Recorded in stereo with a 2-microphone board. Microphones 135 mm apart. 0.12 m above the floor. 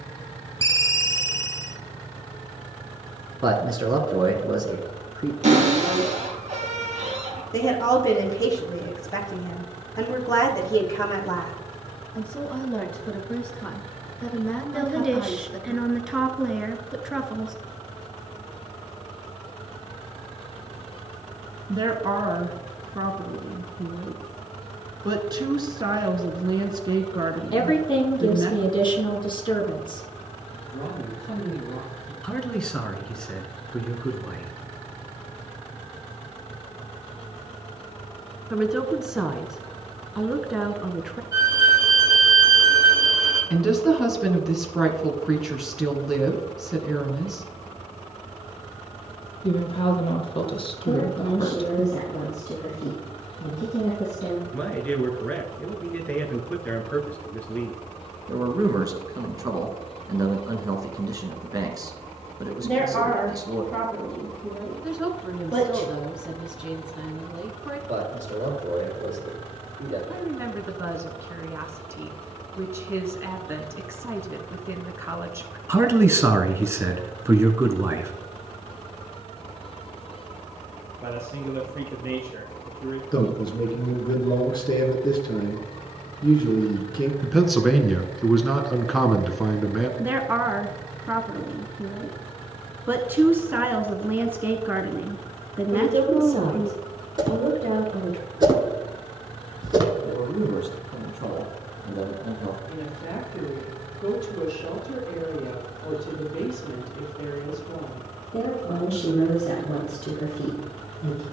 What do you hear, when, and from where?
0.6 s a ringtone: 25° left (ahead or behind), 0.7 m
3.4 s a man speaking: 30° right (ahead or behind), 1.5 m
5.4 s a cupboard door: 65° right (ahead or behind), 2.5 m
7.5 s a woman speaking: 25° left (ahead or behind), 2.5 m
12.2 s a woman speaking: 10° left (ahead or behind), 1.6 m
14.7 s a woman speaking: 5° right (ahead or behind), 1.3 m
21.7 s a woman speaking: 35° right (ahead or behind), 1.3 m
27.5 s a woman speaking: 35° left (ahead or behind), 2.0 m
30.7 s a man speaking: 55° left (ahead or behind), 3.5 m
32.2 s a man speaking: 5° left (ahead or behind), 1.5 m
38.5 s a woman speaking: 5° right (ahead or behind), 1.1 m
41.3 s a violin: 25° right (ahead or behind), 3.5 m
43.5 s a woman speaking: 5° right (ahead or behind), 1.7 m
49.4 s a woman speaking: 45° left (ahead or behind), 1.4 m
50.9 s a woman speaking: 30° left (ahead or behind), 4 m
54.5 s a man speaking: 10° left (ahead or behind), 1.5 m
58.3 s a man speaking: 30° right (ahead or behind), 1.5 m
62.6 s a woman speaking: 10° left (ahead or behind), 3.5 m
64.8 s a woman speaking: 5° right (ahead or behind), 1.5 m
67.9 s a man speaking: 65° right (ahead or behind), 3.5 m
70.1 s a woman speaking: 20° right (ahead or behind), 1.1 m
75.7 s a man speaking: 20° right (ahead or behind), 1.1 m
81.0 s a man speaking: 20° right (ahead or behind), 2.5 m
83.1 s a man speaking: 35° left (ahead or behind), 1.9 m
87.2 s a man speaking: centre (ahead or behind), 1.2 m
90.0 s a woman speaking: 15° right (ahead or behind), 1.0 m
95.7 s a woman speaking: 60° right (ahead or behind), 3 m
97.2 s a whoosh: 30° right (ahead or behind), 1.4 m
100.0 s a man speaking: 65° right (ahead or behind), 2.5 m
102.7 s a woman speaking: 35° left (ahead or behind), 4 m
108.3 s a woman speaking: 50° left (ahead or behind), 2.5 m